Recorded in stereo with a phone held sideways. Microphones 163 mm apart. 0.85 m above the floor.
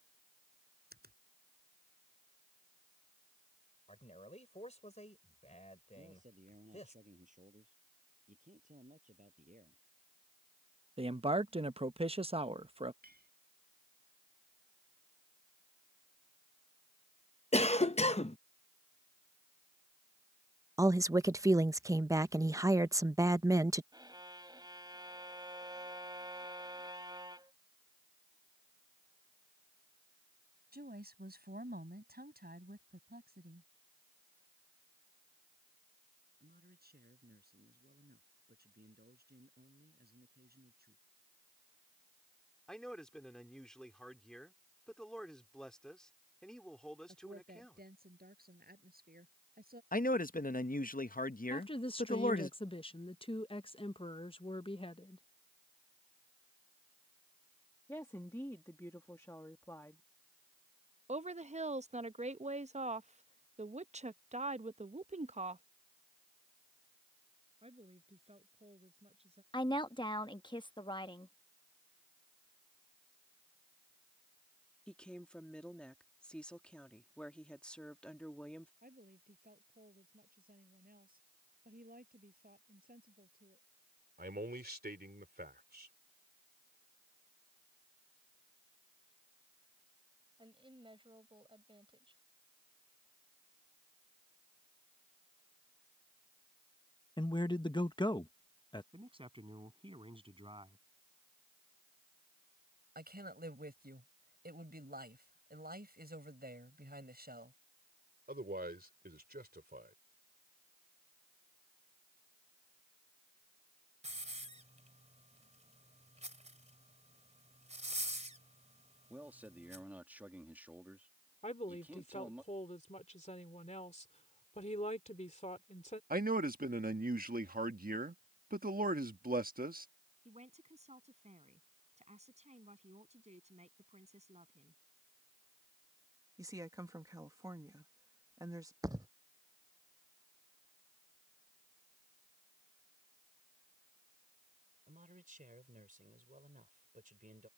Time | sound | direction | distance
0.9 | a finger snap | 75° right (ahead or behind) | ?
3.9 | a man speaking | 45° left (ahead or behind) | ?
6.0 | a man speaking | 50° right (ahead or behind) | ?
11.0 | a man speaking | 40° right (ahead or behind) | ?
13.0 | a clink | 70° right (ahead or behind) | ?
17.5 | a cough | 40° left (ahead or behind) | ?
20.8 | a woman speaking | 20° right (ahead or behind) | ?
23.9 | a violin | 25° right (ahead or behind) | ?
30.7 | a woman speaking | 75° right (ahead or behind) | ?
36.4 | a man speaking | 75° right (ahead or behind) | ?
42.7 | a man speaking | 5° left (ahead or behind) | ?
47.1 | a woman speaking | 70° right (ahead or behind) | ?
49.9 | a man speaking | 60° left (ahead or behind) | ?
51.5 | a woman speaking | 35° left (ahead or behind) | ?
57.9 | a woman speaking | 20° left (ahead or behind) | ?
61.1 | a woman speaking | 45° right (ahead or behind) | ?
67.6 | a woman speaking | 40° right (ahead or behind) | ?
69.5 | a woman speaking | 30° left (ahead or behind) | ?
74.9 | a woman speaking | 5° left (ahead or behind) | ?
78.8 | a woman speaking | 65° right (ahead or behind) | ?
84.2 | a man speaking | 75° right (ahead or behind) | ?
90.4 | a woman speaking | 30° right (ahead or behind) | ?
97.2 | a man speaking | 30° left (ahead or behind) | ?
98.9 | a man speaking | 35° right (ahead or behind) | ?
103.0 | a man speaking | 75° right (ahead or behind) | ?
108.3 | a man speaking | 75° right (ahead or behind) | ?
114.0 | a hiss | 45° right (ahead or behind) | ?
119.1 | a man speaking | 10° right (ahead or behind) | ?
121.4 | a woman speaking | 45° left (ahead or behind) | ?
126.1 | a man speaking | 65° right (ahead or behind) | ?
130.2 | a man speaking | 45° right (ahead or behind) | ?
136.4 | a woman speaking | 20° right (ahead or behind) | ?
138.8 | a thud | 25° right (ahead or behind) | ?
144.9 | a man speaking | 55° right (ahead or behind) | ?